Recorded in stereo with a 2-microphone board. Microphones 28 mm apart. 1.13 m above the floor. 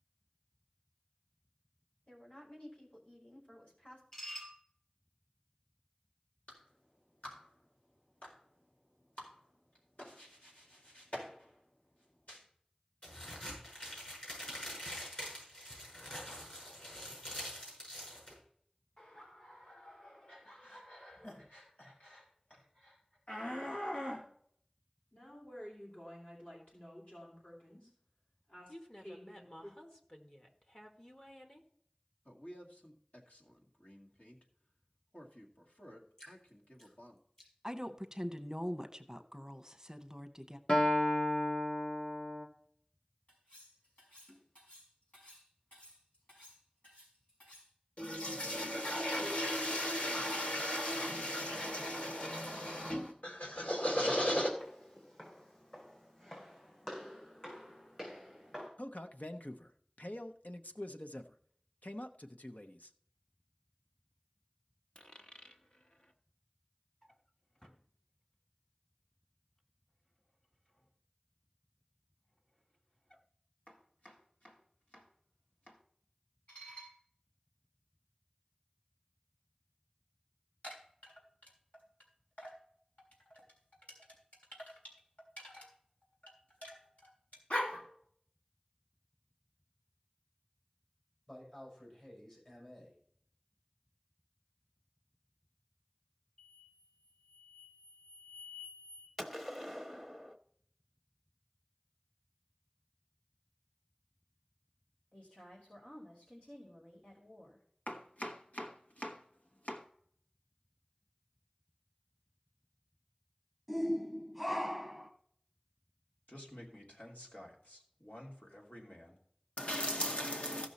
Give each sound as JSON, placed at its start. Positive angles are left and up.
{"t": 2.1, "sound": "a woman speaking", "side_deg": 60, "distance_m": 5.5}
{"t": 4.1, "sound": "dishes clattering", "side_deg": 20, "distance_m": 5.0}
{"t": 6.5, "sound": "a clap", "side_deg": 70, "distance_m": 4.0}
{"t": 13.0, "sound": "a crack", "side_deg": 50, "distance_m": 6.5}
{"t": 19.0, "sound": "laughter", "side_deg": 50, "distance_m": 1.8}
{"t": 20.3, "sound": "breathing", "side_deg": 70, "distance_m": 6.0}
{"t": 23.3, "sound": "a shout", "side_deg": 70, "distance_m": 1.8}
{"t": 25.1, "sound": "a woman speaking", "side_deg": 60, "distance_m": 3.0}
{"t": 28.7, "sound": "a woman speaking", "side_deg": 40, "distance_m": 1.8}
{"t": 32.2, "sound": "a man speaking", "side_deg": 70, "distance_m": 2.0}
{"t": 36.2, "sound": "dripping", "side_deg": 30, "distance_m": 5.0}
{"t": 37.6, "sound": "a woman speaking", "side_deg": -20, "distance_m": 0.7}
{"t": 40.7, "sound": "a guitar", "side_deg": 45, "distance_m": 1.3}
{"t": 43.3, "sound": "cutlery clinking", "side_deg": 80, "distance_m": 5.5}
{"t": 48.0, "sound": "a toilet flushing", "side_deg": 60, "distance_m": 2.5}
{"t": 53.2, "sound": "a drill", "side_deg": 80, "distance_m": 2.5}
{"t": 54.6, "sound": "footsteps", "side_deg": 50, "distance_m": 2.5}
{"t": 58.8, "sound": "a man speaking", "side_deg": 90, "distance_m": 0.8}
{"t": 65.0, "sound": "a dropped coin", "side_deg": 45, "distance_m": 1.0}
{"t": 67.0, "sound": "a drawer", "side_deg": 30, "distance_m": 1.3}
{"t": 73.7, "sound": "chopping", "side_deg": 80, "distance_m": 1.7}
{"t": 76.5, "sound": "dishes clattering", "side_deg": 75, "distance_m": 6.0}
{"t": 80.6, "sound": "a chime", "side_deg": 75, "distance_m": 3.5}
{"t": 87.5, "sound": "a dog barking", "side_deg": 60, "distance_m": 2.5}
{"t": 91.3, "sound": "a man speaking", "side_deg": 40, "distance_m": 5.5}
{"t": 96.4, "sound": "an explosion", "side_deg": 85, "distance_m": 4.0}
{"t": 99.2, "sound": "a gunshot", "side_deg": 5, "distance_m": 1.0}
{"t": 105.1, "sound": "a woman speaking", "side_deg": 90, "distance_m": 3.0}
{"t": 107.9, "sound": "chopping", "side_deg": 75, "distance_m": 1.1}
{"t": 113.7, "sound": "a shout", "side_deg": 0, "distance_m": 1.2}
{"t": 116.3, "sound": "a man speaking", "side_deg": 85, "distance_m": 3.0}
{"t": 119.6, "sound": "dripping", "side_deg": 55, "distance_m": 1.1}